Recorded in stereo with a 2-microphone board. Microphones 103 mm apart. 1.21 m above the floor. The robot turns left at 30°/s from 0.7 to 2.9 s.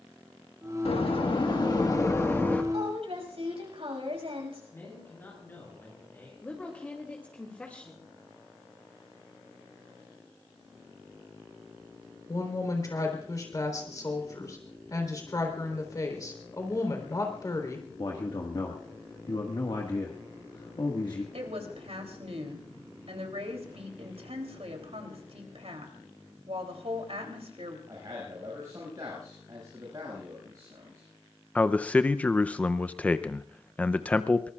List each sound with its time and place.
0.8 s a door slam: 70° left, 1.5 m; by 2.6 s 15° left, 1.5 m
2.7 s a woman speaking: 70° right (ahead or behind), 6.5 m; by 4.6 s 65° right (ahead or behind), 6.5 m
4.7 s a man speaking: 20° left (ahead or behind), 9.5 m
6.4 s a woman speaking: 15° left (ahead or behind), 2.5 m
12.3 s a woman speaking: 35° left (ahead or behind), 3.5 m
18.0 s a man speaking: 45° left (ahead or behind), 1.7 m
21.3 s a woman speaking: 80° right, 3 m
27.9 s a man speaking: 40° right (ahead or behind), 6 m
31.6 s a man speaking: 15° left (ahead or behind), 0.5 m